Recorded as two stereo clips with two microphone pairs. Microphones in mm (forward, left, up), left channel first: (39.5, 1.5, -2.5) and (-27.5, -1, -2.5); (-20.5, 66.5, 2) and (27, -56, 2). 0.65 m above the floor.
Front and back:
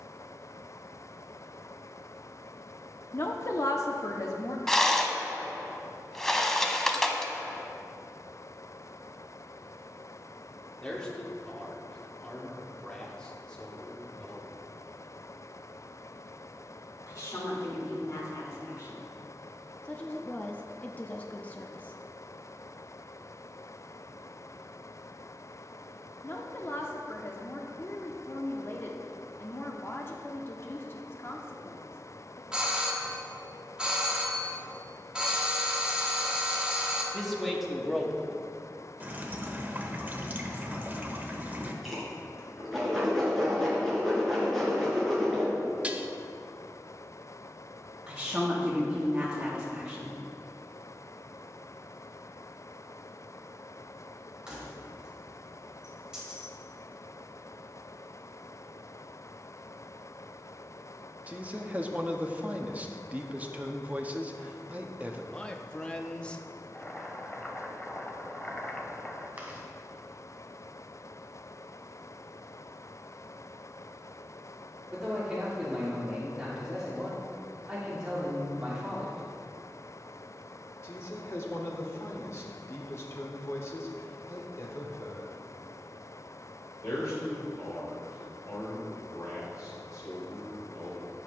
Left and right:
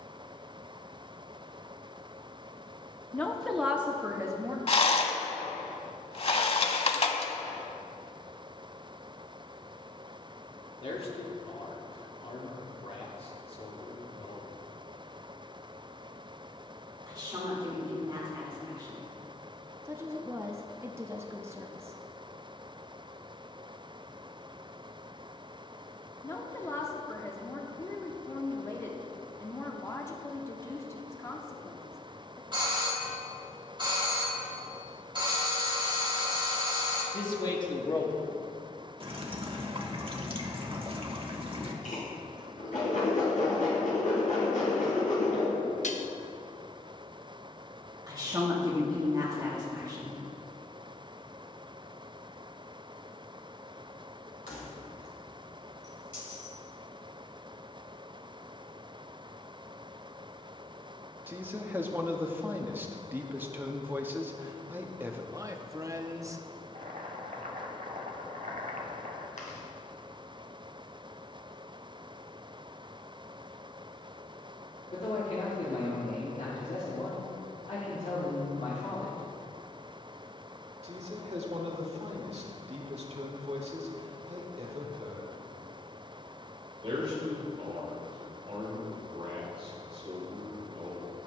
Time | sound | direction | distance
3.1 | a woman speaking | 40° left | 0.8 m
4.7 | a rattle | 85° left | 0.7 m
10.8 | a man speaking | 80° left | 1.4 m
17.1 | a woman speaking | 15° right | 2.5 m
19.9 | a woman speaking | 20° right | 0.6 m
26.2 | a woman speaking | 45° left | 0.9 m
32.5 | a doorbell | 100° right | 1.7 m
37.1 | a man speaking | 95° left | 1.2 m
39.0 | dripping | 115° right | 0.9 m
41.8 | a whoosh | 95° left | 3.5 m
45.8 | dishes clattering | 115° left | 0.6 m
48.1 | a woman speaking | 105° right | 1.2 m
54.5 | keys jangling | 105° left | 2 m
61.3 | a man speaking | 130° right | 0.7 m
65.3 | a man speaking | 45° right | 0.5 m
66.8 | boiling | 65° right | 1.0 m
69.4 | chewing | 120° left | 1.7 m
74.9 | a man speaking | 105° left | 1.7 m
80.8 | a man speaking | 35° right | 1.3 m
86.8 | a man speaking | 25° right | 3 m